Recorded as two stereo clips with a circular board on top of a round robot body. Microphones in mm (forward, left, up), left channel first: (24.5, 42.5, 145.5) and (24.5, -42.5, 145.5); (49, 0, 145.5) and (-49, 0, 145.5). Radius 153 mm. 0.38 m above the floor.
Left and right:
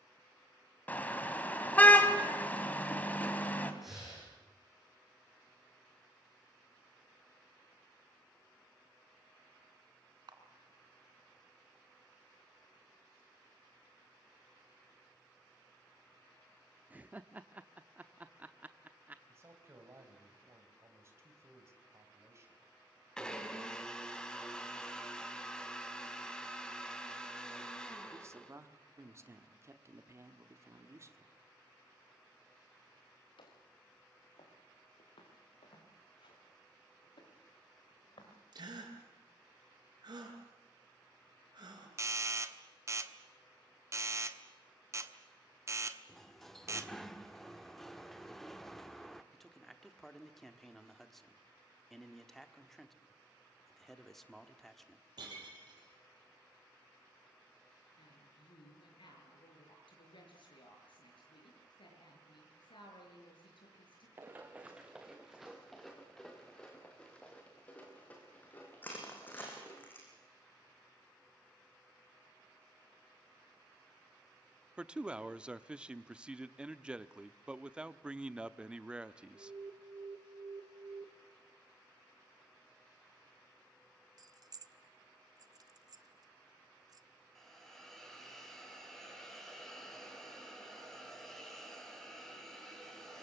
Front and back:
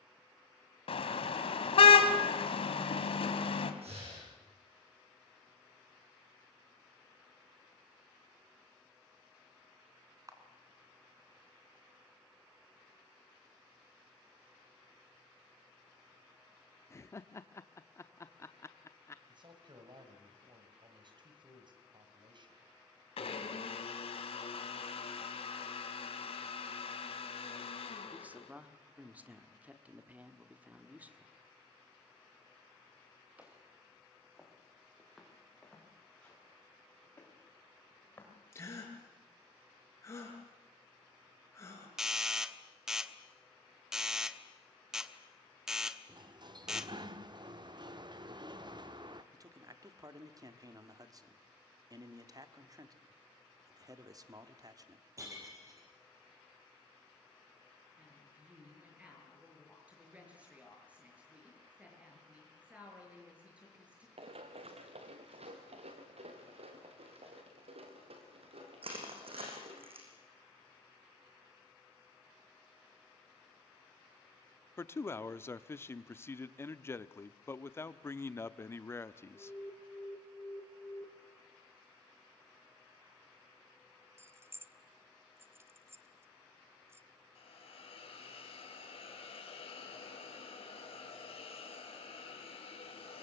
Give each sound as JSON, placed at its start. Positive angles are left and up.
{"t": 0.9, "sound": "a car horn", "azimuth_deg": 20, "distance_m": 2.0}
{"t": 3.8, "sound": "breathing", "azimuth_deg": -175, "distance_m": 10.0}
{"t": 10.3, "sound": "a camera shutter", "azimuth_deg": -125, "distance_m": 2.5}
{"t": 16.9, "sound": "laughter", "azimuth_deg": -35, "distance_m": 0.9}
{"t": 19.3, "sound": "a man speaking", "azimuth_deg": -145, "distance_m": 3.5}
{"t": 23.2, "sound": "a blender", "azimuth_deg": 10, "distance_m": 2.5}
{"t": 28.1, "sound": "a man speaking", "azimuth_deg": -115, "distance_m": 1.8}
{"t": 33.4, "sound": "footsteps", "azimuth_deg": 105, "distance_m": 5.0}
{"t": 38.5, "sound": "a gasp", "azimuth_deg": -60, "distance_m": 6.0}
{"t": 42.0, "sound": "a doorbell", "azimuth_deg": -100, "distance_m": 1.5}
{"t": 46.1, "sound": "a sliding door", "azimuth_deg": 175, "distance_m": 1.2}
{"t": 49.3, "sound": "a man speaking", "azimuth_deg": 175, "distance_m": 1.6}
{"t": 55.2, "sound": "breaking glass", "azimuth_deg": -125, "distance_m": 7.0}
{"t": 58.0, "sound": "a woman speaking", "azimuth_deg": 105, "distance_m": 7.0}
{"t": 64.2, "sound": "running footsteps", "azimuth_deg": -155, "distance_m": 2.5}
{"t": 68.8, "sound": "crushing", "azimuth_deg": 160, "distance_m": 5.0}
{"t": 74.8, "sound": "a man speaking", "azimuth_deg": -25, "distance_m": 1.0}
{"t": 79.3, "sound": "an alarm", "azimuth_deg": -70, "distance_m": 1.7}
{"t": 84.2, "sound": "keys jangling", "azimuth_deg": -120, "distance_m": 0.9}
{"t": 87.3, "sound": "a hiss", "azimuth_deg": 5, "distance_m": 4.5}